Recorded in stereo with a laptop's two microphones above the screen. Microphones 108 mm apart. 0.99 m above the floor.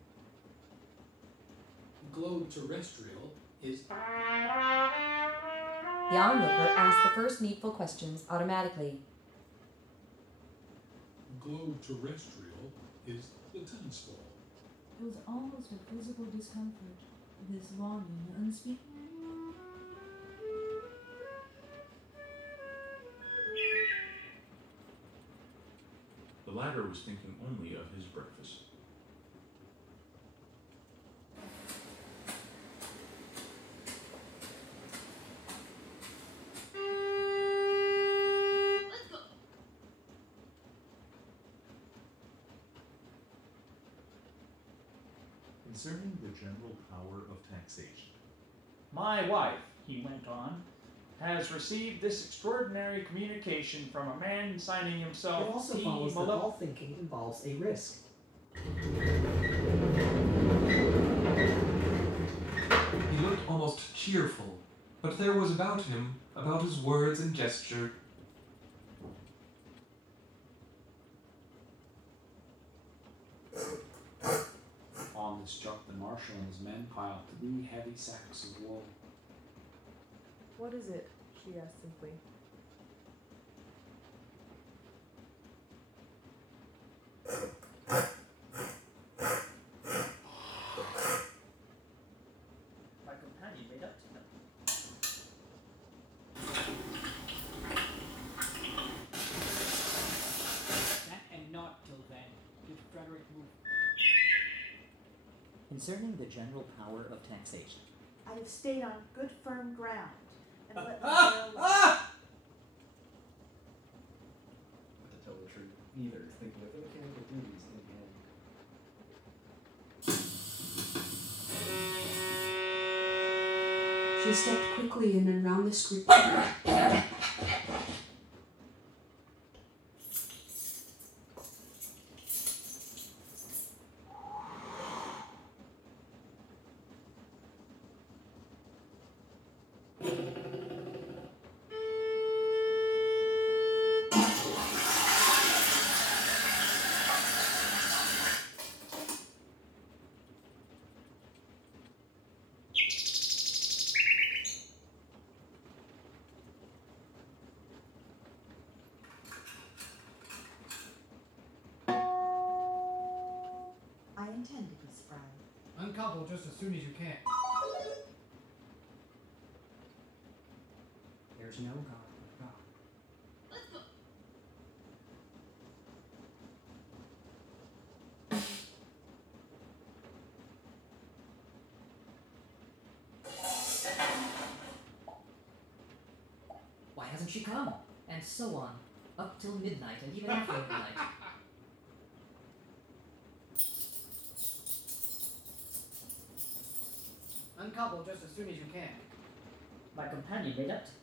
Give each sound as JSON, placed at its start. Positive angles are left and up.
{"t": 2.0, "sound": "a man speaking", "side_deg": -55, "distance_m": 1.3}
{"t": 3.9, "sound": "a trumpet", "side_deg": 75, "distance_m": 0.6}
{"t": 6.1, "sound": "a woman speaking", "side_deg": 5, "distance_m": 0.7}
{"t": 11.3, "sound": "a man speaking", "side_deg": -20, "distance_m": 1.8}
{"t": 15.0, "sound": "a woman speaking", "side_deg": 35, "distance_m": 0.6}
{"t": 18.8, "sound": "a flute", "side_deg": 0, "distance_m": 1.4}
{"t": 23.2, "sound": "a bird", "side_deg": -30, "distance_m": 1.2}
{"t": 26.5, "sound": "a man speaking", "side_deg": -65, "distance_m": 1.1}
{"t": 31.4, "sound": "footsteps", "side_deg": -15, "distance_m": 1.1}
{"t": 36.7, "sound": "a violin", "side_deg": -25, "distance_m": 0.9}
{"t": 38.9, "sound": "a woman speaking", "side_deg": -10, "distance_m": 0.7}
{"t": 45.6, "sound": "a man speaking", "side_deg": -40, "distance_m": 0.9}
{"t": 48.9, "sound": "a man speaking", "side_deg": -40, "distance_m": 0.8}
{"t": 55.4, "sound": "a man speaking", "side_deg": 0, "distance_m": 1.4}
{"t": 58.5, "sound": "a sliding door", "side_deg": -15, "distance_m": 0.7}
{"t": 63.1, "sound": "a man speaking", "side_deg": 55, "distance_m": 1.0}
{"t": 68.0, "sound": "breathing", "side_deg": -35, "distance_m": 1.1}
{"t": 73.5, "sound": "sawing", "side_deg": -25, "distance_m": 1.0}
{"t": 75.1, "sound": "a man speaking", "side_deg": -45, "distance_m": 0.8}
{"t": 80.6, "sound": "a woman speaking", "side_deg": -15, "distance_m": 0.6}
{"t": 87.2, "sound": "sawing", "side_deg": -25, "distance_m": 1.0}
{"t": 90.2, "sound": "snoring", "side_deg": 40, "distance_m": 1.1}
{"t": 93.0, "sound": "a man speaking", "side_deg": 0, "distance_m": 1.0}
{"t": 94.7, "sound": "a buzzer", "side_deg": -25, "distance_m": 2.5}
{"t": 96.3, "sound": "chewing", "side_deg": -50, "distance_m": 2.0}
{"t": 99.1, "sound": "crumpling", "side_deg": -5, "distance_m": 0.7}
{"t": 101.0, "sound": "a man speaking", "side_deg": 10, "distance_m": 0.6}
{"t": 103.7, "sound": "a bird", "side_deg": 45, "distance_m": 0.6}
{"t": 105.7, "sound": "a man speaking", "side_deg": -45, "distance_m": 0.6}
{"t": 108.3, "sound": "a woman speaking", "side_deg": 25, "distance_m": 0.5}
{"t": 110.8, "sound": "a scream", "side_deg": -30, "distance_m": 0.8}
{"t": 115.0, "sound": "a man speaking", "side_deg": -35, "distance_m": 1.7}
{"t": 120.0, "sound": "a running tap", "side_deg": -80, "distance_m": 0.9}
{"t": 121.5, "sound": "a violin", "side_deg": -25, "distance_m": 2.0}
{"t": 124.2, "sound": "a woman speaking", "side_deg": -50, "distance_m": 1.7}
{"t": 126.1, "sound": "a dog barking", "side_deg": -70, "distance_m": 0.9}
{"t": 129.5, "sound": "keys jangling", "side_deg": -20, "distance_m": 1.9}
{"t": 134.1, "sound": "a whoosh", "side_deg": 5, "distance_m": 0.8}
{"t": 140.0, "sound": "cutlery clinking", "side_deg": 20, "distance_m": 0.7}
{"t": 141.7, "sound": "a violin", "side_deg": -25, "distance_m": 1.7}
{"t": 144.1, "sound": "a toilet flushing", "side_deg": -20, "distance_m": 1.2}
{"t": 148.5, "sound": "crushing", "side_deg": 30, "distance_m": 1.1}
{"t": 152.7, "sound": "a bird", "side_deg": -10, "distance_m": 0.5}
{"t": 159.0, "sound": "a dropped coin", "side_deg": -40, "distance_m": 2.0}
{"t": 161.9, "sound": "a guitar", "side_deg": 15, "distance_m": 0.6}
{"t": 164.2, "sound": "a woman speaking", "side_deg": -35, "distance_m": 1.0}
{"t": 165.8, "sound": "a man speaking", "side_deg": -55, "distance_m": 2.5}
{"t": 167.3, "sound": "a ringtone", "side_deg": -55, "distance_m": 2.5}
{"t": 171.4, "sound": "a man speaking", "side_deg": -30, "distance_m": 0.9}
{"t": 173.5, "sound": "a woman speaking", "side_deg": -55, "distance_m": 0.8}
{"t": 178.3, "sound": "a snare drum", "side_deg": -15, "distance_m": 1.7}
{"t": 183.2, "sound": "dishes clattering", "side_deg": 20, "distance_m": 0.6}
{"t": 185.1, "sound": "a pop", "side_deg": 15, "distance_m": 0.6}
{"t": 187.0, "sound": "a man speaking", "side_deg": -70, "distance_m": 0.8}
{"t": 190.3, "sound": "laughter", "side_deg": -35, "distance_m": 0.7}
{"t": 193.6, "sound": "keys jangling", "side_deg": -15, "distance_m": 1.6}
{"t": 197.6, "sound": "a man speaking", "side_deg": -10, "distance_m": 1.1}
{"t": 199.9, "sound": "a man speaking", "side_deg": -50, "distance_m": 0.6}